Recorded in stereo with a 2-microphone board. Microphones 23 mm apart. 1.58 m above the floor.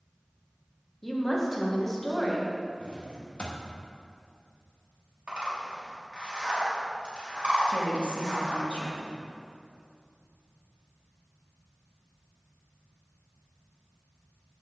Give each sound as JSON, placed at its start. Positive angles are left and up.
{"t": 1.0, "sound": "a woman speaking", "side_deg": 20, "distance_m": 1.9}
{"t": 2.8, "sound": "a drawer", "side_deg": 50, "distance_m": 1.2}
{"t": 5.3, "sound": "a zipper", "side_deg": -45, "distance_m": 2.5}
{"t": 7.7, "sound": "a woman speaking", "side_deg": 85, "distance_m": 2.5}